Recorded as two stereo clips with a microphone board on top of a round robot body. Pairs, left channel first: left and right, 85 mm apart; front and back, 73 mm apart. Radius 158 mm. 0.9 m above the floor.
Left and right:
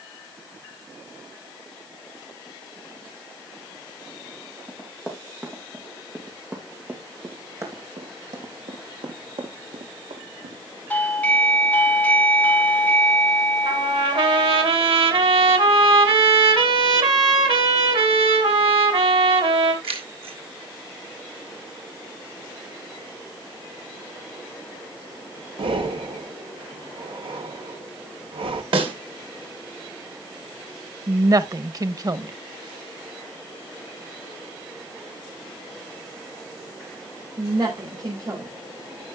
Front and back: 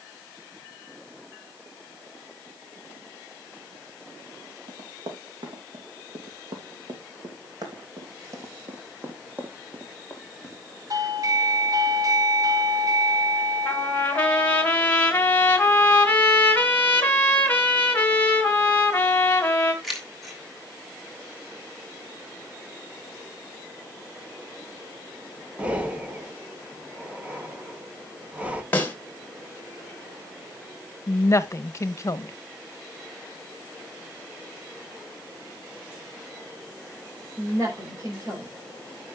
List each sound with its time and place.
4.7 s running footsteps: straight behind, 4 m; by 10.8 s 90° right, 3 m
10.9 s a doorbell: 160° left, 1.8 m
13.7 s a trumpet: 70° right, 2 m
19.8 s keys jangling: 90° right, 3 m
25.6 s breathing: 105° right, 1.1 m
28.7 s a snare drum: 65° right, 1.6 m
31.1 s a woman speaking: 45° right, 1.2 m
37.4 s a woman speaking: 125° right, 4.5 m